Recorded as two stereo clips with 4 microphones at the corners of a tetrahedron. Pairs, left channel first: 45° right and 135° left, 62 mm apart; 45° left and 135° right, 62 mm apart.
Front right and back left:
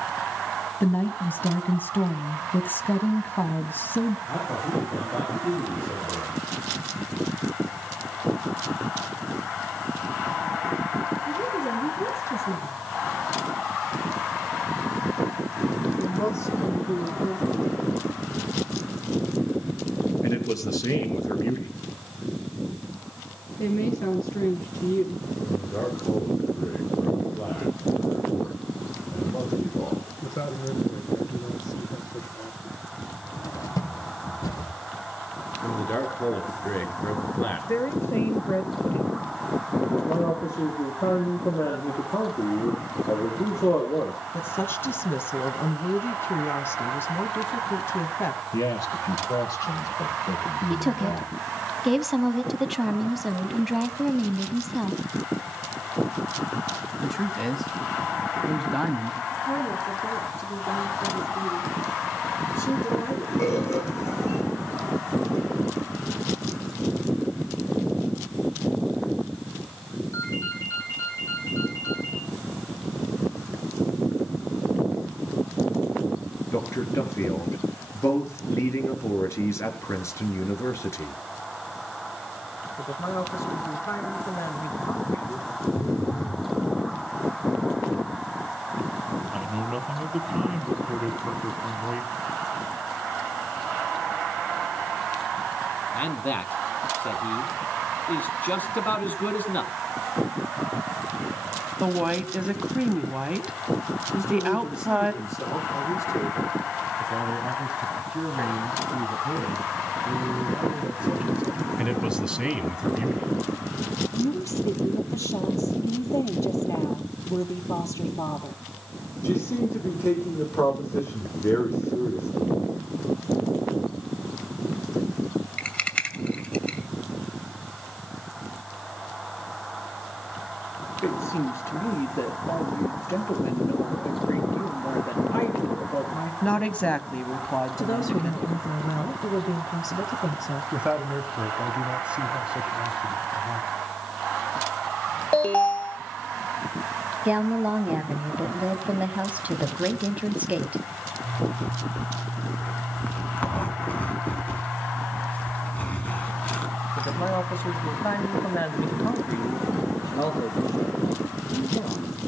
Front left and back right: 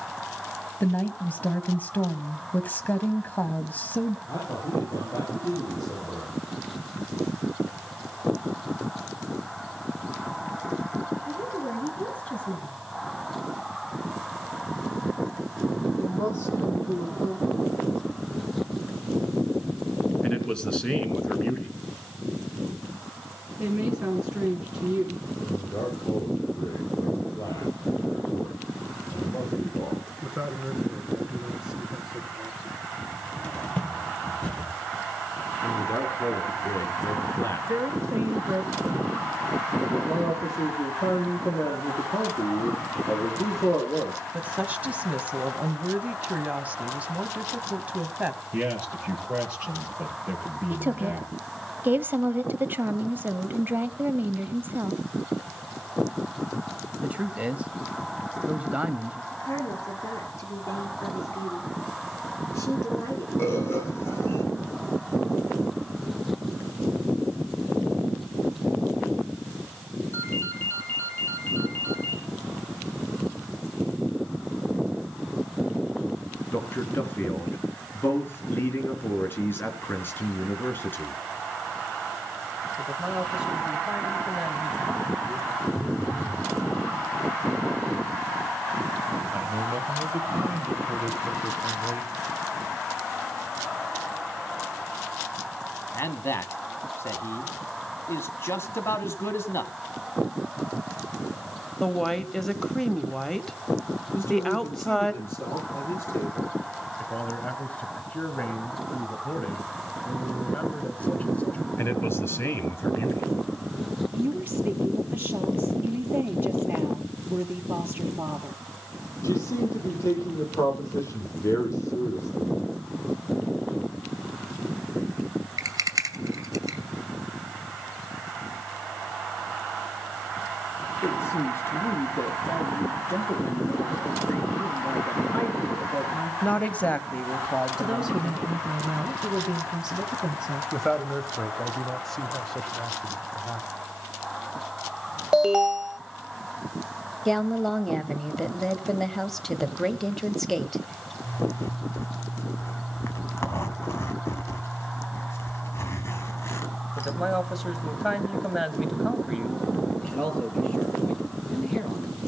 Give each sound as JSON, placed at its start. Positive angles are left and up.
{"t": 0.8, "sound": "a woman speaking", "azimuth_deg": -5, "distance_m": 1.2}
{"t": 4.3, "sound": "a man speaking", "azimuth_deg": 20, "distance_m": 6.5}
{"t": 11.3, "sound": "a woman speaking", "azimuth_deg": -20, "distance_m": 2.0}
{"t": 16.0, "sound": "a woman speaking", "azimuth_deg": 0, "distance_m": 9.0}
{"t": 20.2, "sound": "a man speaking", "azimuth_deg": -30, "distance_m": 3.5}
{"t": 23.6, "sound": "a woman speaking", "azimuth_deg": -60, "distance_m": 3.5}
{"t": 25.4, "sound": "a man speaking", "azimuth_deg": 15, "distance_m": 7.5}
{"t": 30.2, "sound": "a man speaking", "azimuth_deg": -60, "distance_m": 4.0}
{"t": 33.0, "sound": "a cupboard door", "azimuth_deg": -25, "distance_m": 3.5}
{"t": 35.6, "sound": "a man speaking", "azimuth_deg": 10, "distance_m": 3.5}
{"t": 37.7, "sound": "a woman speaking", "azimuth_deg": -95, "distance_m": 3.5}
{"t": 39.8, "sound": "a man speaking", "azimuth_deg": 0, "distance_m": 4.5}
{"t": 44.3, "sound": "a woman speaking", "azimuth_deg": -80, "distance_m": 1.6}
{"t": 48.5, "sound": "a man speaking", "azimuth_deg": -60, "distance_m": 4.5}
{"t": 50.7, "sound": "a woman speaking", "azimuth_deg": -140, "distance_m": 1.1}
{"t": 57.0, "sound": "a man speaking", "azimuth_deg": -140, "distance_m": 1.1}
{"t": 59.3, "sound": "a woman speaking", "azimuth_deg": 5, "distance_m": 6.0}
{"t": 63.4, "sound": "a bird", "azimuth_deg": -5, "distance_m": 7.5}
{"t": 70.1, "sound": "a ringtone", "azimuth_deg": -5, "distance_m": 6.5}
{"t": 76.5, "sound": "a man speaking", "azimuth_deg": -10, "distance_m": 4.0}
{"t": 82.8, "sound": "a man speaking", "azimuth_deg": -65, "distance_m": 2.5}
{"t": 85.8, "sound": "a phone buzzing", "azimuth_deg": -25, "distance_m": 3.5}
{"t": 89.3, "sound": "a man speaking", "azimuth_deg": -155, "distance_m": 1.3}
{"t": 95.9, "sound": "a man speaking", "azimuth_deg": 10, "distance_m": 1.7}
{"t": 101.8, "sound": "a woman speaking", "azimuth_deg": 115, "distance_m": 0.9}
{"t": 104.1, "sound": "a man speaking", "azimuth_deg": -5, "distance_m": 8.5}
{"t": 107.0, "sound": "a man speaking", "azimuth_deg": 85, "distance_m": 1.8}
{"t": 111.8, "sound": "a man speaking", "azimuth_deg": 65, "distance_m": 1.4}
{"t": 114.1, "sound": "a woman speaking", "azimuth_deg": -70, "distance_m": 5.0}
{"t": 119.2, "sound": "a man speaking", "azimuth_deg": 5, "distance_m": 9.0}
{"t": 125.6, "sound": "a rattle", "azimuth_deg": -115, "distance_m": 2.5}
{"t": 131.0, "sound": "a man speaking", "azimuth_deg": -5, "distance_m": 3.5}
{"t": 136.4, "sound": "a woman speaking", "azimuth_deg": 5, "distance_m": 1.1}
{"t": 137.8, "sound": "a woman speaking", "azimuth_deg": -60, "distance_m": 2.5}
{"t": 140.7, "sound": "a man speaking", "azimuth_deg": 120, "distance_m": 1.0}
{"t": 145.3, "sound": "an alarm", "azimuth_deg": -75, "distance_m": 1.0}
{"t": 147.2, "sound": "a woman speaking", "azimuth_deg": 125, "distance_m": 1.1}
{"t": 151.2, "sound": "a zipper", "azimuth_deg": 15, "distance_m": 2.0}
{"t": 157.0, "sound": "a man speaking", "azimuth_deg": -50, "distance_m": 1.6}
{"t": 160.0, "sound": "a man speaking", "azimuth_deg": -30, "distance_m": 6.0}